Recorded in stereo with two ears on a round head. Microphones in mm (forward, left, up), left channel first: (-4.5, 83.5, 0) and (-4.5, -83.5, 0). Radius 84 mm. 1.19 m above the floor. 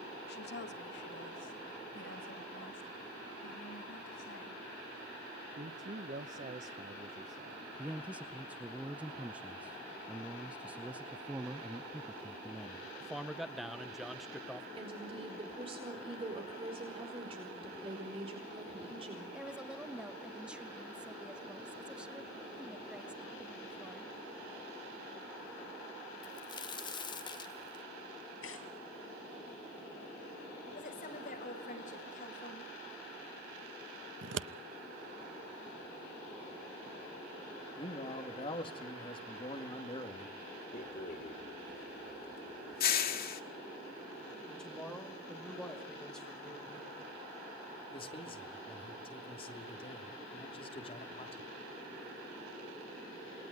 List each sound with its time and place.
0.3 s a woman speaking: 55° left (ahead or behind), 2.5 m; by 4.6 s 75° left (ahead or behind), 9 m
5.6 s a man speaking: 40° right (ahead or behind), 0.9 m
7.8 s a man speaking: 5° right (ahead or behind), 0.6 m
13.0 s a man speaking: centre (ahead or behind), 1.0 m
14.8 s a woman speaking: 30° right (ahead or behind), 4.5 m
19.3 s a woman speaking: 5° right (ahead or behind), 1.8 m
26.2 s a crack: 25° left (ahead or behind), 1.8 m
28.4 s tearing paper: 80° left, 5.5 m
30.7 s a woman speaking: 45° left (ahead or behind), 6 m
34.2 s scissors: 70° right (ahead or behind), 0.7 m
37.8 s a man speaking: 30° left (ahead or behind), 2.5 m
40.7 s a rattle: 50° left (ahead or behind), 1.8 m
44.5 s a woman speaking: 5° left (ahead or behind), 5.5 m
47.9 s a man speaking: 30° left (ahead or behind), 3 m